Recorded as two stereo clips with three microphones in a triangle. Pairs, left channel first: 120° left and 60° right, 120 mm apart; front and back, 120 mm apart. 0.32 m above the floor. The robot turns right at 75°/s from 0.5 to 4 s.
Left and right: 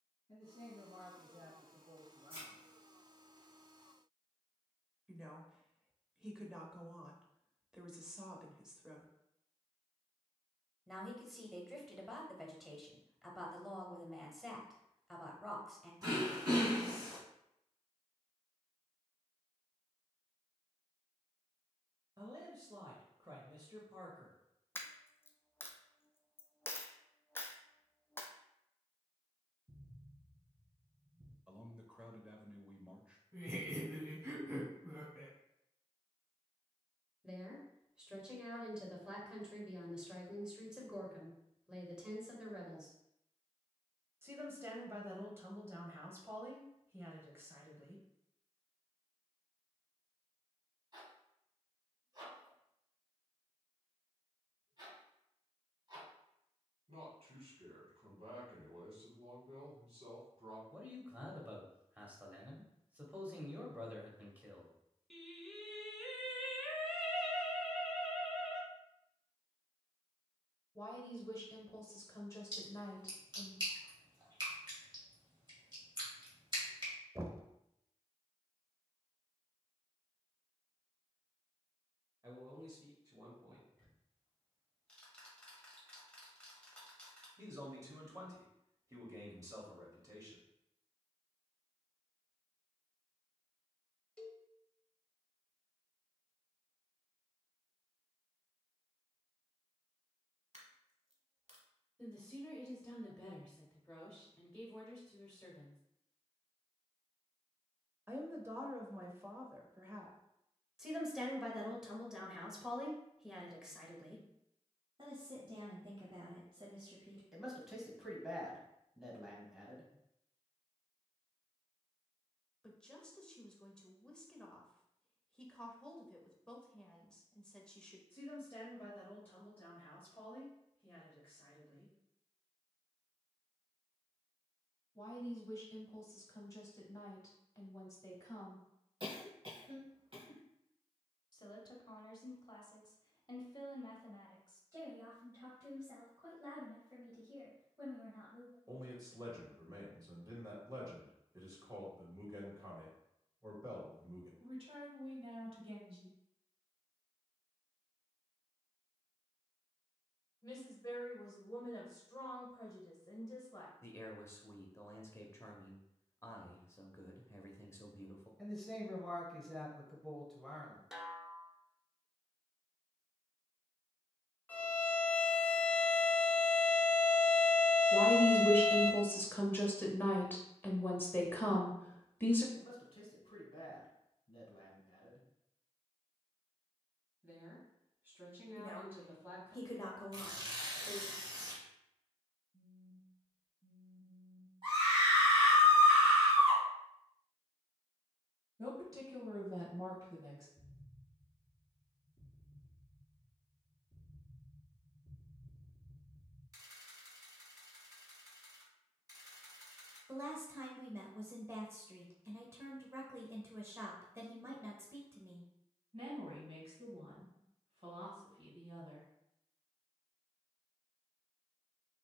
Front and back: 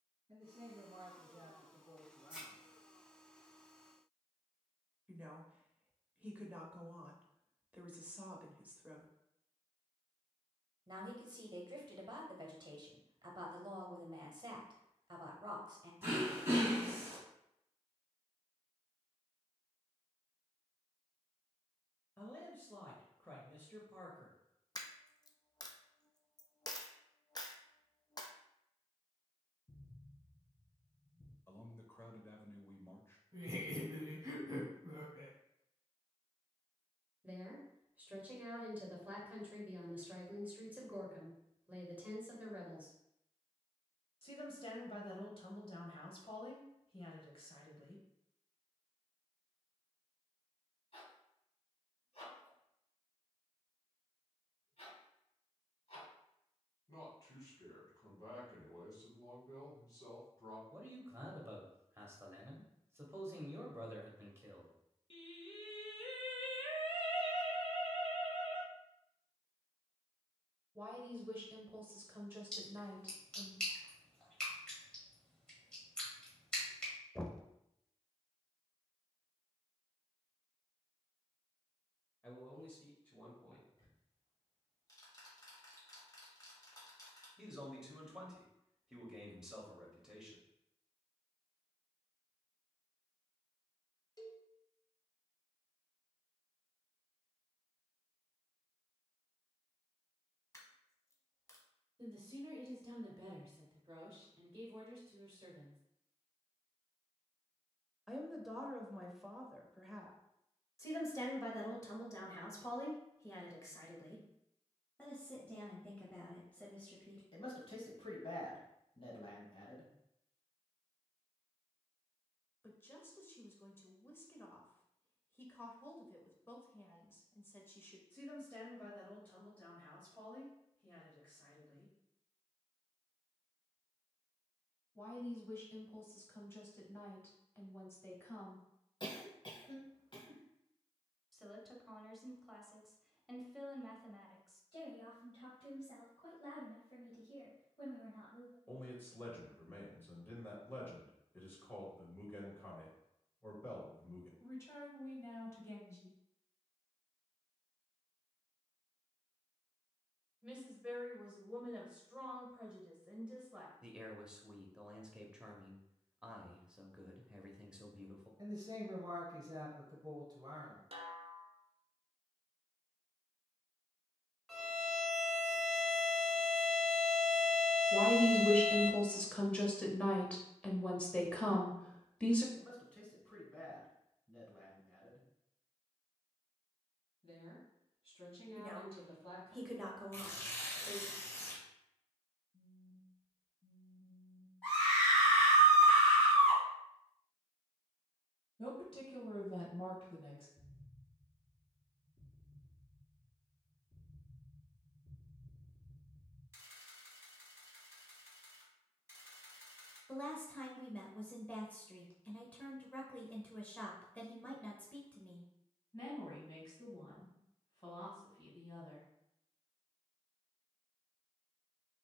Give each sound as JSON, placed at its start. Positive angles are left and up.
{"t": 0.3, "sound": "a man speaking", "azimuth_deg": 140, "distance_m": 2.5}
{"t": 2.3, "sound": "a thud", "azimuth_deg": -100, "distance_m": 2.5}
{"t": 5.1, "sound": "a woman speaking", "azimuth_deg": -130, "distance_m": 0.9}
{"t": 10.9, "sound": "a woman speaking", "azimuth_deg": -150, "distance_m": 1.2}
{"t": 16.0, "sound": "throat clearing", "azimuth_deg": -110, "distance_m": 2.0}
{"t": 22.2, "sound": "a man speaking", "azimuth_deg": -60, "distance_m": 1.1}
{"t": 24.8, "sound": "a dropped coin", "azimuth_deg": 50, "distance_m": 0.7}
{"t": 29.7, "sound": "an explosion", "azimuth_deg": -55, "distance_m": 2.5}
{"t": 31.5, "sound": "a man speaking", "azimuth_deg": 5, "distance_m": 0.9}
{"t": 33.3, "sound": "laughter", "azimuth_deg": -125, "distance_m": 2.0}
{"t": 37.2, "sound": "a woman speaking", "azimuth_deg": -130, "distance_m": 1.5}
{"t": 44.2, "sound": "a woman speaking", "azimuth_deg": 5, "distance_m": 1.4}
{"t": 50.9, "sound": "a zipper", "azimuth_deg": -10, "distance_m": 2.0}
{"t": 56.9, "sound": "a man speaking", "azimuth_deg": -50, "distance_m": 2.0}
{"t": 60.7, "sound": "a man speaking", "azimuth_deg": -130, "distance_m": 1.2}
{"t": 65.1, "sound": "singing", "azimuth_deg": 30, "distance_m": 1.1}
{"t": 70.8, "sound": "a woman speaking", "azimuth_deg": 130, "distance_m": 1.3}
{"t": 72.5, "sound": "a splash", "azimuth_deg": -80, "distance_m": 1.8}
{"t": 77.2, "sound": "knocking", "azimuth_deg": -75, "distance_m": 0.6}
{"t": 82.2, "sound": "a man speaking", "azimuth_deg": -60, "distance_m": 1.4}
{"t": 83.7, "sound": "ticking", "azimuth_deg": 45, "distance_m": 1.6}
{"t": 87.4, "sound": "a man speaking", "azimuth_deg": -95, "distance_m": 1.7}
{"t": 94.2, "sound": "a cowbell", "azimuth_deg": 40, "distance_m": 1.0}
{"t": 100.5, "sound": "a dropped coin", "azimuth_deg": -60, "distance_m": 1.0}
{"t": 102.0, "sound": "a woman speaking", "azimuth_deg": -170, "distance_m": 1.1}
{"t": 108.1, "sound": "a woman speaking", "azimuth_deg": -95, "distance_m": 0.9}
{"t": 110.8, "sound": "a woman speaking", "azimuth_deg": 20, "distance_m": 1.2}
{"t": 115.0, "sound": "a woman speaking", "azimuth_deg": -70, "distance_m": 1.3}
{"t": 117.3, "sound": "a man speaking", "azimuth_deg": 25, "distance_m": 1.6}
{"t": 122.6, "sound": "a woman speaking", "azimuth_deg": 45, "distance_m": 1.0}
{"t": 128.1, "sound": "a woman speaking", "azimuth_deg": 60, "distance_m": 1.5}
{"t": 134.9, "sound": "a woman speaking", "azimuth_deg": 65, "distance_m": 1.8}
{"t": 139.0, "sound": "a cough", "azimuth_deg": -35, "distance_m": 1.5}
{"t": 141.3, "sound": "a woman speaking", "azimuth_deg": 90, "distance_m": 1.1}
{"t": 144.7, "sound": "a woman speaking", "azimuth_deg": -5, "distance_m": 1.8}
{"t": 148.7, "sound": "a man speaking", "azimuth_deg": -55, "distance_m": 1.6}
{"t": 154.4, "sound": "a woman speaking", "azimuth_deg": -60, "distance_m": 1.5}
{"t": 160.4, "sound": "a woman speaking", "azimuth_deg": 110, "distance_m": 1.5}
{"t": 163.8, "sound": "a man speaking", "azimuth_deg": 110, "distance_m": 0.9}
{"t": 168.4, "sound": "a man speaking", "azimuth_deg": -155, "distance_m": 1.6}
{"t": 170.9, "sound": "a snare drum", "azimuth_deg": -145, "distance_m": 0.8}
{"t": 174.5, "sound": "a violin", "azimuth_deg": 85, "distance_m": 1.2}
{"t": 177.9, "sound": "a woman speaking", "azimuth_deg": 70, "distance_m": 1.1}
{"t": 182.5, "sound": "a man speaking", "azimuth_deg": 80, "distance_m": 2.0}
{"t": 187.2, "sound": "a woman speaking", "azimuth_deg": 10, "distance_m": 2.5}
{"t": 188.6, "sound": "a woman speaking", "azimuth_deg": 95, "distance_m": 1.2}
{"t": 190.1, "sound": "tearing paper", "azimuth_deg": -50, "distance_m": 1.0}
{"t": 192.5, "sound": "a phone buzzing", "azimuth_deg": 45, "distance_m": 1.6}
{"t": 194.6, "sound": "a scream", "azimuth_deg": -75, "distance_m": 2.0}
{"t": 198.6, "sound": "a woman speaking", "azimuth_deg": -10, "distance_m": 1.6}
{"t": 200.6, "sound": "an explosion", "azimuth_deg": 55, "distance_m": 2.5}
{"t": 206.5, "sound": "a camera shutter", "azimuth_deg": -115, "distance_m": 2.5}
{"t": 210.1, "sound": "a woman speaking", "azimuth_deg": -55, "distance_m": 0.9}
{"t": 215.9, "sound": "a woman speaking", "azimuth_deg": -45, "distance_m": 2.5}